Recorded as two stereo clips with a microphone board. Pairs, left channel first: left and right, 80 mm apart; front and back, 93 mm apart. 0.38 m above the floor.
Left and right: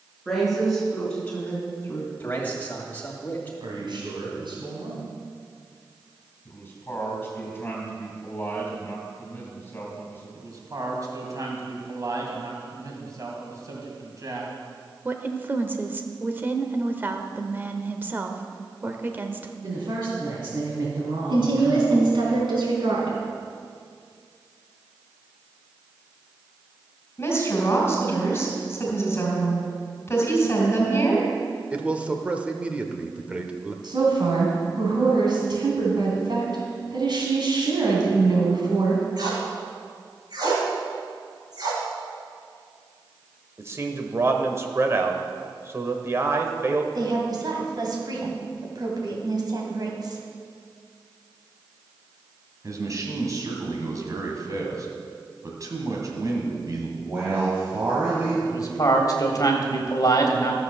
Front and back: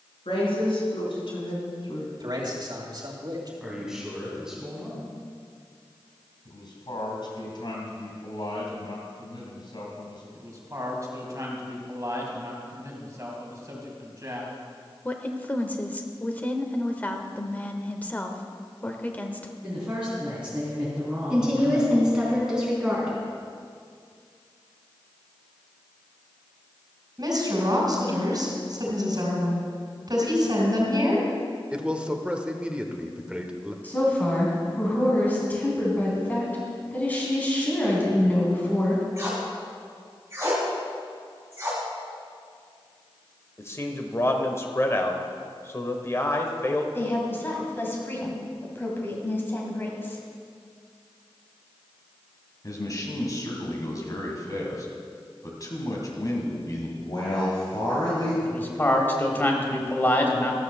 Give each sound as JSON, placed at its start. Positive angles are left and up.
{"t": 0.2, "sound": "a woman speaking", "azimuth_deg": 0, "distance_m": 4.5}
{"t": 2.2, "sound": "a man speaking", "azimuth_deg": 155, "distance_m": 2.5}
{"t": 3.6, "sound": "a man speaking", "azimuth_deg": -95, "distance_m": 3.0}
{"t": 6.5, "sound": "a man speaking", "azimuth_deg": 30, "distance_m": 3.0}
{"t": 10.3, "sound": "a man speaking", "azimuth_deg": -130, "distance_m": 2.5}
{"t": 15.1, "sound": "a woman speaking", "azimuth_deg": -55, "distance_m": 0.9}
{"t": 19.6, "sound": "a woman speaking", "azimuth_deg": -105, "distance_m": 3.0}
{"t": 21.3, "sound": "a woman speaking", "azimuth_deg": -100, "distance_m": 4.5}
{"t": 27.2, "sound": "a woman speaking", "azimuth_deg": 145, "distance_m": 3.0}
{"t": 31.7, "sound": "a man speaking", "azimuth_deg": -125, "distance_m": 0.8}
{"t": 33.8, "sound": "a woman speaking", "azimuth_deg": -70, "distance_m": 3.5}
{"t": 39.2, "sound": "tape being pulled", "azimuth_deg": -120, "distance_m": 3.0}
{"t": 43.6, "sound": "a man speaking", "azimuth_deg": -50, "distance_m": 1.2}
{"t": 47.0, "sound": "a woman speaking", "azimuth_deg": -65, "distance_m": 2.5}
{"t": 52.6, "sound": "a man speaking", "azimuth_deg": -50, "distance_m": 2.0}
{"t": 57.0, "sound": "a man speaking", "azimuth_deg": -30, "distance_m": 2.5}
{"t": 58.5, "sound": "a man speaking", "azimuth_deg": 65, "distance_m": 1.7}